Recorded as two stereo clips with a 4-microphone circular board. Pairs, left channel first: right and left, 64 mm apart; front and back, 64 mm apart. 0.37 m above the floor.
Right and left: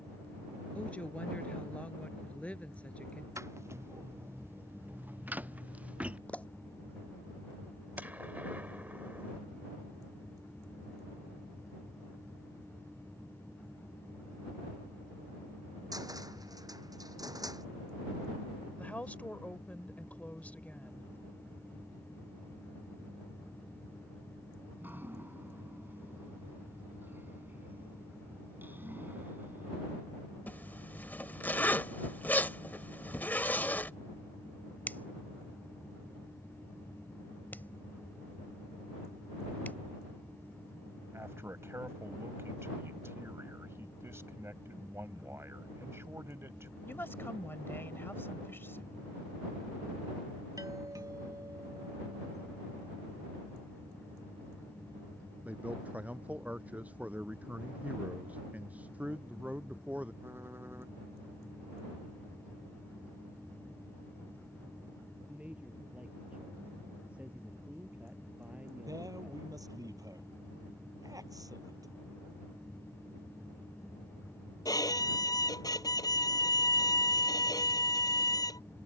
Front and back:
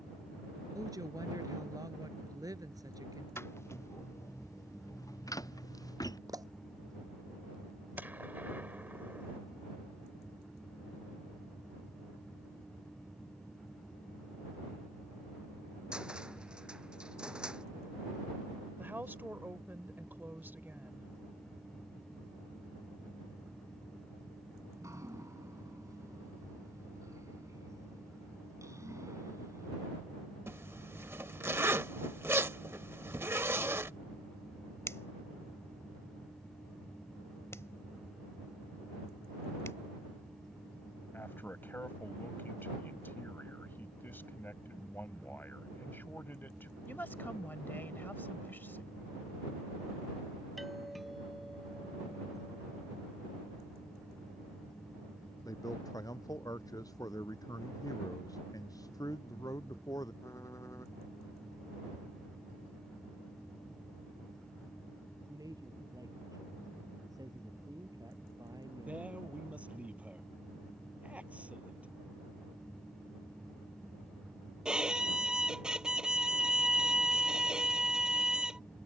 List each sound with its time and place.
0.8 s a woman speaking: 160° right
3.4 s footsteps: 50° left; by 6.2 s 20° left
6.3 s a pop: 160° right
8.0 s a gunshot: 135° left
15.9 s a cupboard door: 100° left
18.8 s a woman speaking: 140° right
24.7 s dripping: 145° left
30.5 s a zipper: 145° right
34.9 s a finger snap: 35° right
41.1 s a man speaking: 50° left
46.9 s a woman speaking: 50° right
50.6 s a doorbell: 90° left
55.4 s a man speaking: 20° left
60.2 s typing on a keyboard: 35° left
65.3 s a man speaking: 160° left
68.9 s a man speaking: 110° left
74.7 s a violin: 105° right